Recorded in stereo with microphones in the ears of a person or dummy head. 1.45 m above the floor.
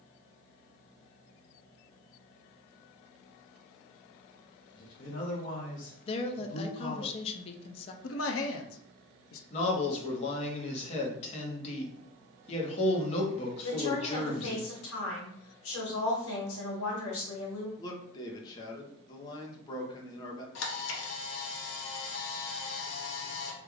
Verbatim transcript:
It's been otherwise. There, let that conversation be concise. Look at my hands. His novels were lying in his head ten deep. He had whole notebooks full of germs. The turning of the face of time shows all things in a wondrously illuminated. Look, David shouted. The line's broken in our back.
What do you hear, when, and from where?
4.7 s a man speaking: 65° left (ahead or behind), 0.8 m
6.1 s a woman speaking: 30° left (ahead or behind), 0.5 m
8.0 s a man speaking: 70° left (ahead or behind), 0.6 m
9.5 s a man speaking: 40° left (ahead or behind), 1.0 m
13.6 s a woman speaking: 80° left, 1.6 m
17.8 s a man speaking: 25° left (ahead or behind), 0.8 m
20.6 s a camera shutter: 80° left, 0.8 m